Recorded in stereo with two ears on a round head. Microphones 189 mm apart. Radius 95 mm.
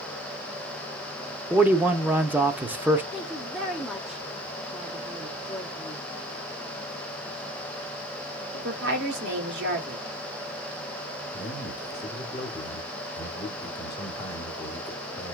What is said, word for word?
forty-one runs off his first. Thank you very much. The proprietor's name is Yardley. Yeah, it was a program. It would be some time before we could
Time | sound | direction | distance
1.5 | a man speaking | 10° right (ahead or behind) | 0.6 m
3.1 | a woman speaking | centre (ahead or behind) | 1.0 m
8.5 | a woman speaking | 60° right (ahead or behind) | 1.8 m
11.3 | a man speaking | 15° left (ahead or behind) | 1.1 m